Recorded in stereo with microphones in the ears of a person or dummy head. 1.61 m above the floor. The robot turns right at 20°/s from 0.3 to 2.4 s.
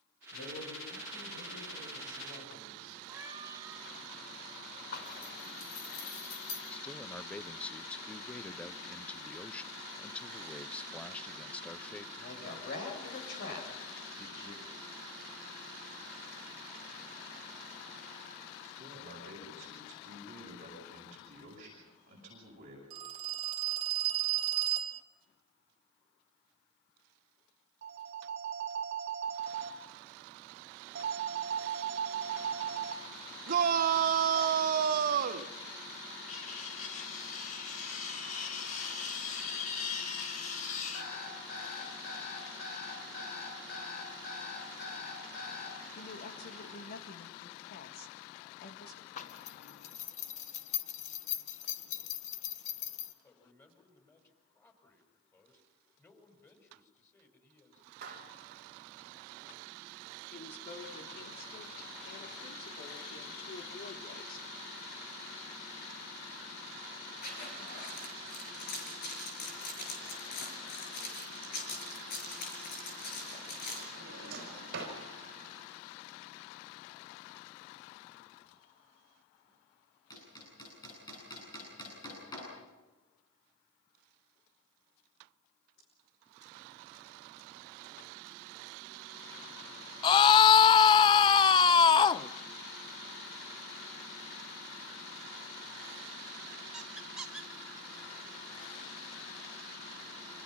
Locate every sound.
0.3 s a man speaking: 85° left, 8.5 m; by 3.0 s 125° left, 8.5 m
3.1 s a cat meowing: 15° right (ahead or behind), 1.7 m
4.9 s a zipper: 60° left (ahead or behind), 4 m
6.7 s a man speaking: 5° left (ahead or behind), 0.9 m
12.2 s a man speaking: 70° left (ahead or behind), 7.5 m
18.6 s a man speaking: 40° right (ahead or behind), 8.5 m
22.9 s a phone ringing: 25° right (ahead or behind), 2 m
27.8 s a phone ringing: 55° right (ahead or behind), 1.3 m
33.5 s a shout: 50° right (ahead or behind), 1.1 m
36.3 s cutlery clinking: 45° left (ahead or behind), 3 m
40.9 s an alarm clock: 60° left (ahead or behind), 4 m
46.0 s a woman speaking: 55° left (ahead or behind), 2 m
49.2 s a zipper: 45° left (ahead or behind), 1.5 m
53.2 s a man speaking: 15° left (ahead or behind), 6 m
58.0 s a clap: 55° right (ahead or behind), 3.5 m
60.3 s a woman speaking: 55° left (ahead or behind), 3 m
67.2 s a zipper: 60° left (ahead or behind), 5.5 m
73.9 s a drawer: 65° right (ahead or behind), 4 m
80.1 s hammering: 20° left (ahead or behind), 9 m
85.8 s ticking: 60° left (ahead or behind), 7.5 m
90.0 s a scream: 30° left (ahead or behind), 0.8 m
96.7 s a squeak: 5° right (ahead or behind), 0.7 m